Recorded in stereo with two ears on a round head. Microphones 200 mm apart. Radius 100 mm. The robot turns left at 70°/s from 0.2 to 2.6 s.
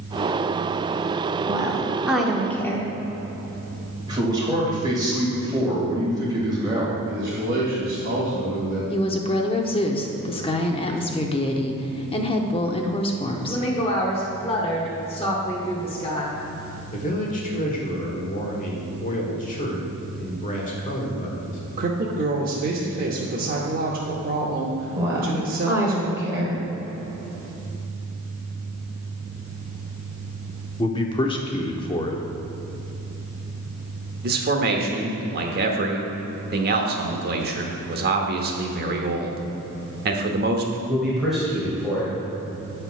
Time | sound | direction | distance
1.5 | a woman speaking | 20° right (ahead or behind) | 0.8 m
4.1 | a man speaking | 20° right (ahead or behind) | 2.5 m
7.0 | a man speaking | 35° right (ahead or behind) | 2 m
8.9 | a woman speaking | 25° left (ahead or behind) | 0.7 m
13.4 | a woman speaking | 25° left (ahead or behind) | 1.1 m
16.9 | a man speaking | 35° left (ahead or behind) | 1.6 m
21.8 | a woman speaking | 40° right (ahead or behind) | 1.0 m
24.9 | a woman speaking | 15° right (ahead or behind) | 2 m
30.8 | a man speaking | 25° left (ahead or behind) | 0.7 m
34.2 | a man speaking | 45° right (ahead or behind) | 1.1 m
40.9 | a man speaking | centre (ahead or behind) | 2 m